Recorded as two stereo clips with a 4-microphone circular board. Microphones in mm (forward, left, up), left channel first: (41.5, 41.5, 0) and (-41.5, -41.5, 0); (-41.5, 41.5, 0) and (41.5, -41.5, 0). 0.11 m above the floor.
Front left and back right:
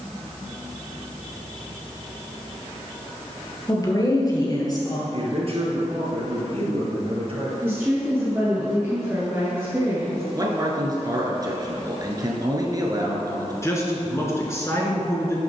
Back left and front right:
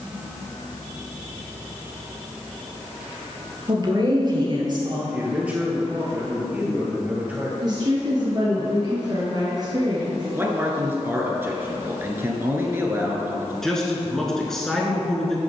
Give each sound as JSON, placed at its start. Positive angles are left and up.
{"t": 3.7, "sound": "a woman speaking", "azimuth_deg": -5, "distance_m": 2.0}
{"t": 5.1, "sound": "a man speaking", "azimuth_deg": -120, "distance_m": 2.0}
{"t": 7.6, "sound": "a woman speaking", "azimuth_deg": -75, "distance_m": 1.5}
{"t": 10.3, "sound": "a man speaking", "azimuth_deg": -105, "distance_m": 1.3}
{"t": 13.6, "sound": "a man speaking", "azimuth_deg": 55, "distance_m": 1.5}